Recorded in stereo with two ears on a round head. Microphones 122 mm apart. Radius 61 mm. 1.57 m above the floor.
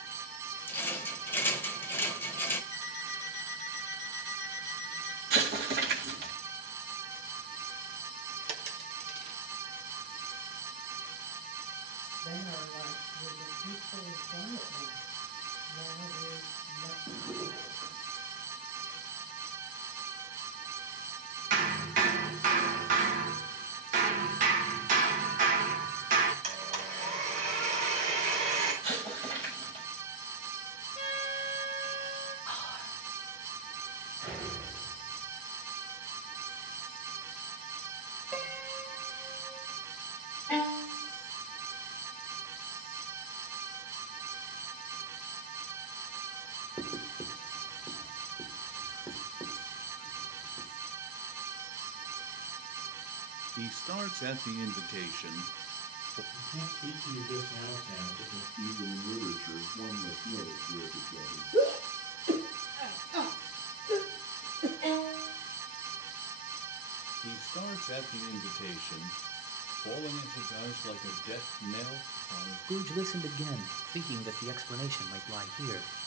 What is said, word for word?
Then our life was a peaceful and quiet one. Now there's nothing. He starts at the invitation. We can't speak to you just now, Sanity. Even in literature, one must know where to draw the line. He starts at the invitation, falling as it does like a death knell upon it. Scrooge listened again, thinking that the explanation might lie here.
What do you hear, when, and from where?
0.7 s a rattle: 15° left (ahead or behind), 0.8 m
2.7 s an alarm clock: 30° right (ahead or behind), 5 m
5.3 s an explosion: 75° right (ahead or behind), 2.5 m
8.5 s a dropped coin: 45° right (ahead or behind), 1.6 m
12.2 s a woman speaking: 40° right (ahead or behind), 7 m
17.1 s a drawer: 10° right (ahead or behind), 4 m
21.5 s hammering: 55° right (ahead or behind), 1.9 m
26.4 s a blender: 50° right (ahead or behind), 6 m
28.8 s an explosion: 40° right (ahead or behind), 8 m
30.9 s a trumpet: 45° right (ahead or behind), 5.5 m
32.5 s whispering: 10° left (ahead or behind), 3 m
34.2 s an explosion: 20° right (ahead or behind), 6 m
38.3 s a piano: 5° right (ahead or behind), 1.4 m
40.5 s a violin: 10° left (ahead or behind), 2 m
46.8 s writing: 15° right (ahead or behind), 2.5 m
53.6 s a man speaking: 65° right (ahead or behind), 0.6 m
56.3 s a man speaking: 20° right (ahead or behind), 6 m
58.6 s a man speaking: 30° right (ahead or behind), 7.5 m
61.5 s a shout: 80° right, 2.5 m
64.8 s a violin: 45° right (ahead or behind), 6 m
67.2 s a man speaking: 45° left (ahead or behind), 1.0 m
72.7 s a man speaking: 20° right (ahead or behind), 0.8 m